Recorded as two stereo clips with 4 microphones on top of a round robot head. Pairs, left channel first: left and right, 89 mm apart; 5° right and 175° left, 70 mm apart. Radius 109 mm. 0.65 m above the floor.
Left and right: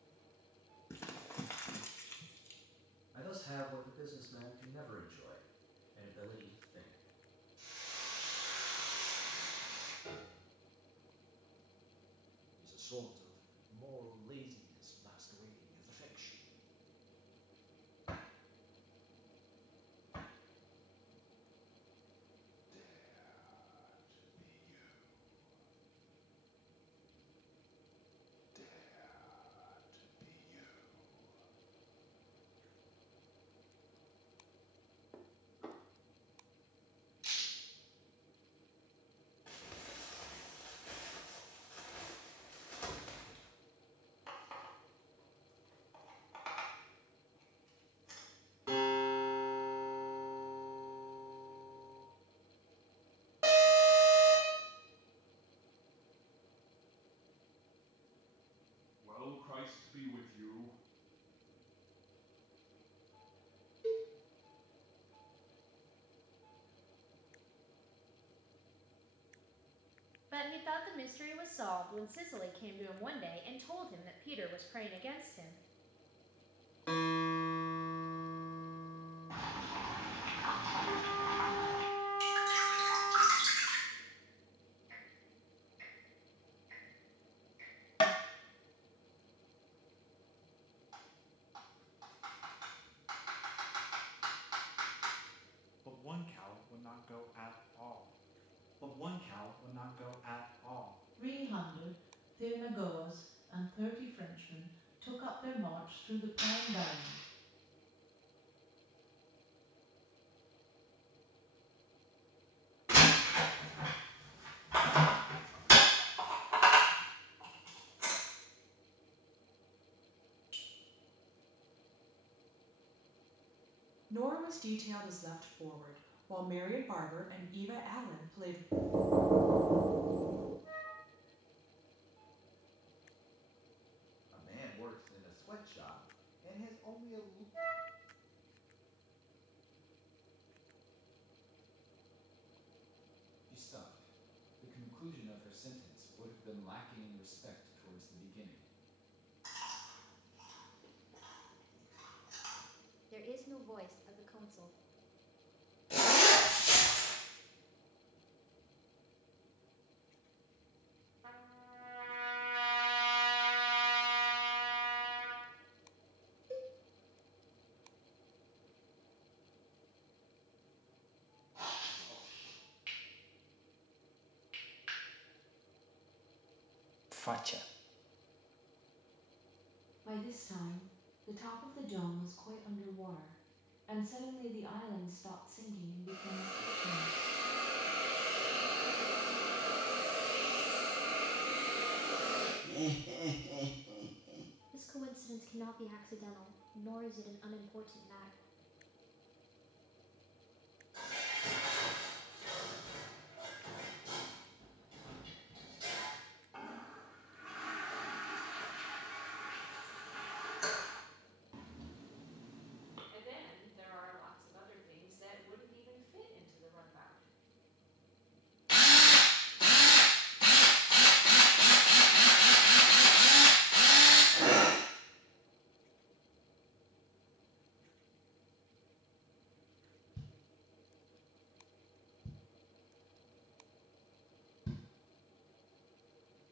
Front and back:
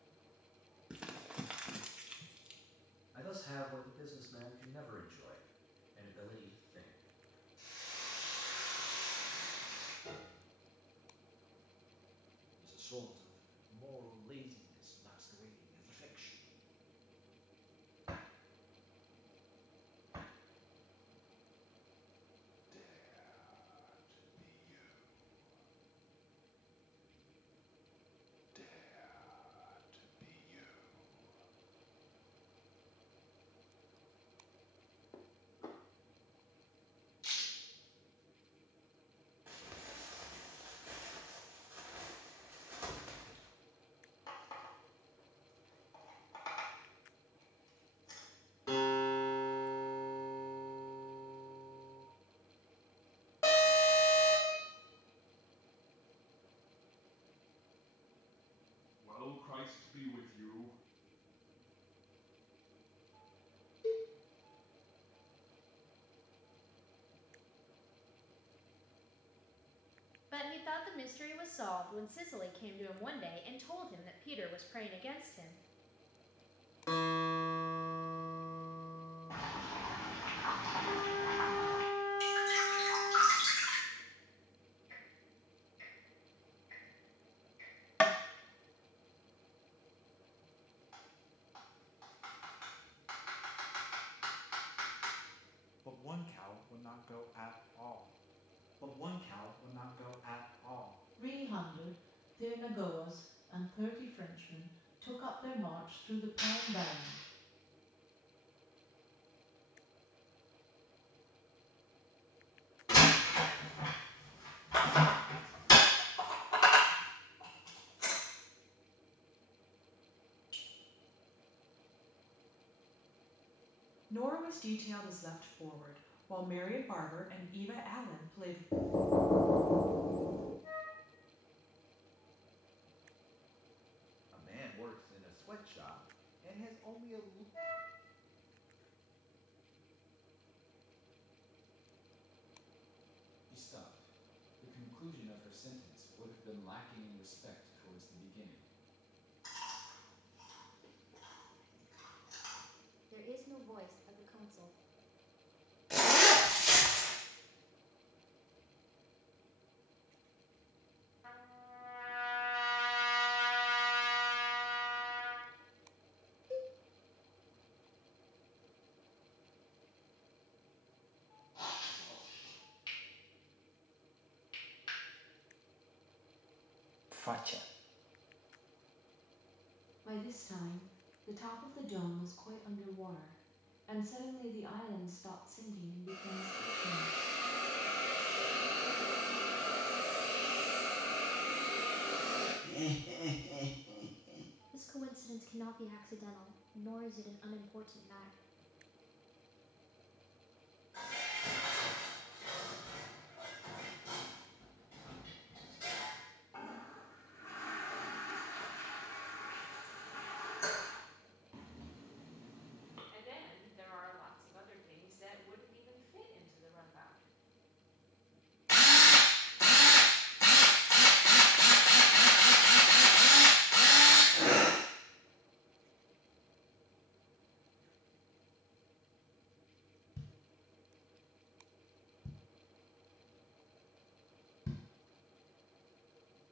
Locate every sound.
0.9 s crumpling: 110° left, 0.6 m
3.1 s a man speaking: 95° right, 2 m
7.6 s frying: 45° right, 1.0 m
10.0 s a piano: 35° right, 2.0 m
12.6 s a man speaking: 110° right, 1.0 m
18.1 s a drawer: 135° left, 0.9 m
22.7 s whispering: 40° left, 0.9 m
28.6 s whispering: 65° left, 0.6 m
35.1 s dishes clattering: 5° left, 0.7 m
37.2 s a crack: 40° right, 2.5 m
39.5 s crumpling: 145° left, 1.1 m
44.3 s a running tap: straight ahead, 1.0 m
48.7 s a guitar: 30° right, 2.5 m
53.4 s an alarm: 40° right, 1.2 m
59.0 s a man speaking: 55° right, 1.4 m
63.8 s a cowbell: straight ahead, 1.1 m
70.3 s a woman speaking: 50° right, 0.7 m
76.9 s a guitar: 20° left, 1.1 m
79.3 s boiling: 40° right, 1.1 m
80.8 s a flute: 40° left, 0.7 m
82.2 s dripping: 45° right, 2 m
84.9 s ticking: 35° right, 1.6 m
88.0 s tapping: 70° left, 0.6 m
90.9 s typing on a keyboard: 75° right, 1.7 m
95.8 s a man speaking: 25° left, 0.7 m
98.8 s a man speaking: 5° left, 1.3 m
101.2 s a woman speaking: 25° right, 1.9 m
106.4 s a dropped coin: 35° right, 1.7 m
112.9 s a door slam: 30° right, 2 m
114.7 s a running tap: 30° right, 1.5 m
120.5 s a clink: 30° right, 1.2 m
124.1 s a woman speaking: 60° right, 1.0 m
128.7 s knocking: 35° right, 0.8 m
130.6 s a flute: 50° right, 1.3 m
134.3 s a man speaking: 105° left, 1.0 m
137.5 s a flute: 50° right, 2 m
143.5 s a man speaking: 20° right, 1.9 m
149.4 s chewing: 35° right, 1.7 m
153.1 s a woman speaking: straight behind, 0.8 m
155.9 s a zipper: 85° left, 0.5 m
161.2 s a trumpet: 95° right, 0.9 m
166.5 s a cowbell: 130° right, 1.2 m
171.6 s breathing: 30° right, 0.6 m
172.9 s cutlery clinking: 15° right, 1.0 m
177.1 s a man speaking: 175° left, 0.6 m
180.1 s a woman speaking: 30° left, 1.4 m
186.1 s a hiss: 60° right, 1.9 m
192.6 s laughter: 55° right, 1.2 m
194.7 s a woman speaking: 30° left, 0.7 m
200.9 s dishes clattering: 65° right, 1.9 m
206.5 s a toilet flushing: 10° right, 0.7 m
211.5 s breathing: 130° right, 1.0 m
213.1 s a woman speaking: 80° right, 2.0 m
218.7 s a drill: 50° left, 1.0 m
224.3 s breathing: 65° right, 1.1 m
230.2 s a thud: 45° left, 1.4 m